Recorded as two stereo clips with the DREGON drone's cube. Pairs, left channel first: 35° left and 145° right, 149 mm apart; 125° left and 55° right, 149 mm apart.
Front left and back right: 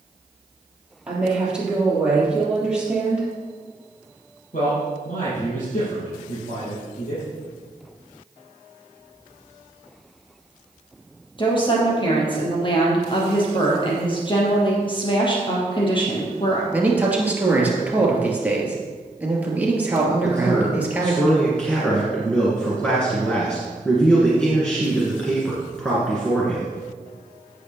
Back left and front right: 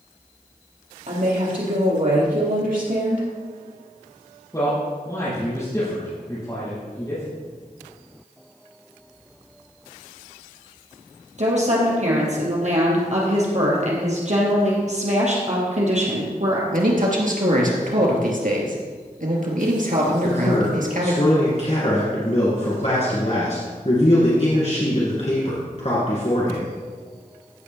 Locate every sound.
1.1 s a woman speaking: 60° right, 4 m
4.5 s a man speaking: 60° left, 5 m
11.4 s a woman speaking: 20° right, 3.5 m
16.7 s a man speaking: 70° right, 3 m
20.2 s a man speaking: 115° left, 2 m